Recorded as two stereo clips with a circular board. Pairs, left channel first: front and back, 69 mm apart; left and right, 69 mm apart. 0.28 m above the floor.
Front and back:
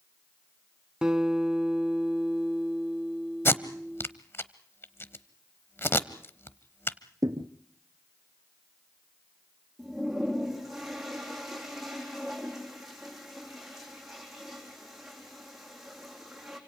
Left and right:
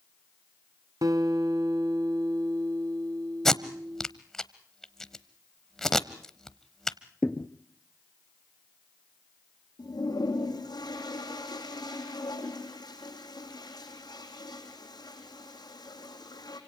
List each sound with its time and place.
1.0 s a guitar: 105° right, 1.1 m
3.5 s tape being pulled: 10° left, 0.9 m
7.2 s a thud: 160° left, 1.3 m
9.8 s a toilet flushing: 95° left, 4.5 m